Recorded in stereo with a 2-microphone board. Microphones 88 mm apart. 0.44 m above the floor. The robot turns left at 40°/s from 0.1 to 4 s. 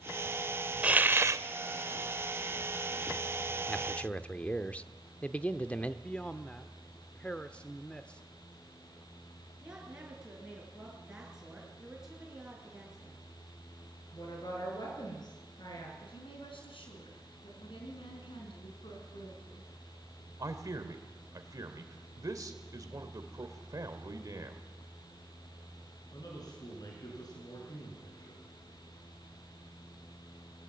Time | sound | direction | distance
0.8 | a hiss | 15° right (ahead or behind) | 0.5 m
3.7 | a man speaking | 10° left (ahead or behind) | 0.7 m
6.0 | a man speaking | 15° left (ahead or behind) | 0.8 m
9.6 | a woman speaking | 10° right (ahead or behind) | 7 m
14.1 | a woman speaking | 55° left (ahead or behind) | 7.5 m
16.0 | a woman speaking | 75° left (ahead or behind) | 5 m
20.4 | a man speaking | 45° right (ahead or behind) | 2 m
26.1 | a man speaking | 50° left (ahead or behind) | 6.5 m